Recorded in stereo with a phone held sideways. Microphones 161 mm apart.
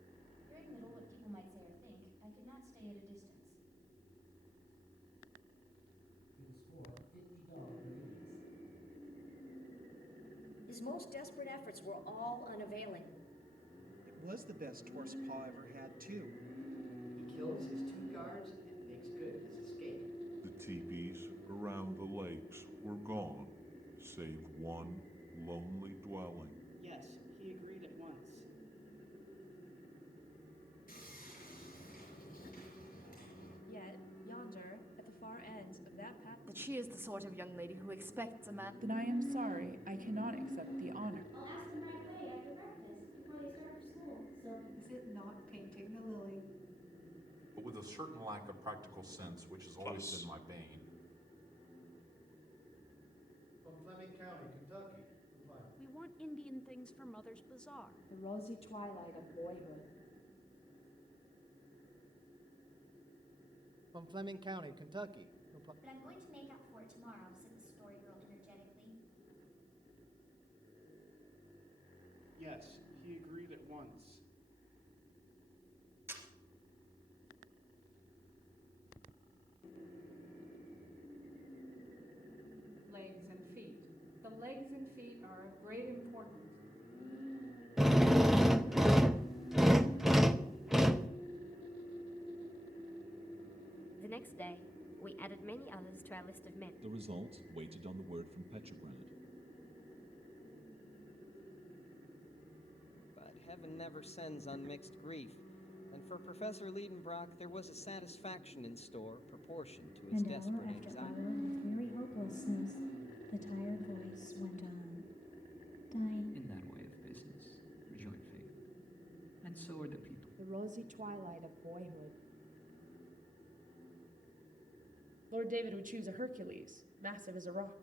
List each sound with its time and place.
0.5 s a woman speaking: 20° right (ahead or behind), 5.5 m
6.4 s a man speaking: 80° left, 6 m
10.7 s a woman speaking: 70° left (ahead or behind), 2 m
14.1 s a man speaking: 60° right (ahead or behind), 0.9 m
17.2 s a man speaking: centre (ahead or behind), 7 m
20.4 s a man speaking: 15° right (ahead or behind), 1.1 m
26.8 s a man speaking: 45° right (ahead or behind), 2.5 m
30.9 s sawing: 60° left (ahead or behind), 6 m
33.7 s a woman speaking: 65° left (ahead or behind), 1.6 m
36.5 s a woman speaking: 15° right (ahead or behind), 1.1 m
38.8 s a woman speaking: 55° right (ahead or behind), 1.1 m
41.3 s a woman speaking: 25° right (ahead or behind), 6 m
44.8 s a woman speaking: 5° left (ahead or behind), 5.5 m
47.6 s a man speaking: 25° right (ahead or behind), 1.9 m
49.8 s a man speaking: 20° left (ahead or behind), 1.4 m
53.6 s a man speaking: 10° right (ahead or behind), 7.5 m
55.8 s a woman speaking: 5° left (ahead or behind), 0.8 m
58.1 s a woman speaking: 40° left (ahead or behind), 1.5 m
63.9 s a man speaking: 30° right (ahead or behind), 0.8 m
65.8 s a woman speaking: 5° right (ahead or behind), 5.5 m
72.4 s a man speaking: 40° right (ahead or behind), 1.8 m
76.1 s a camera shutter: 15° right (ahead or behind), 2.5 m
82.9 s a woman speaking: 15° right (ahead or behind), 2.5 m
87.8 s a drill: centre (ahead or behind), 0.6 m
94.0 s a woman speaking: 10° left (ahead or behind), 0.7 m
96.8 s a man speaking: 40° right (ahead or behind), 0.8 m
103.2 s a man speaking: 40° left (ahead or behind), 0.6 m
110.1 s a woman speaking: 50° left (ahead or behind), 1.2 m
116.3 s a man speaking: 10° left (ahead or behind), 1.8 m
120.4 s a woman speaking: 50° right (ahead or behind), 0.8 m
125.3 s a woman speaking: 55° right (ahead or behind), 1.1 m